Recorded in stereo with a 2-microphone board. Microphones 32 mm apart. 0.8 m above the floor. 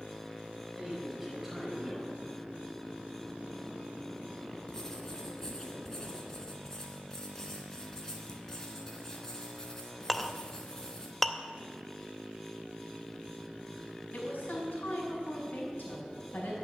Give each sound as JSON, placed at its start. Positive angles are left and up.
{"t": 0.8, "sound": "a man speaking", "side_deg": -5, "distance_m": 4.5}
{"t": 4.7, "sound": "writing", "side_deg": 15, "distance_m": 2.5}
{"t": 10.1, "sound": "a clink", "side_deg": 5, "distance_m": 0.6}
{"t": 14.1, "sound": "a woman speaking", "side_deg": 60, "distance_m": 5.0}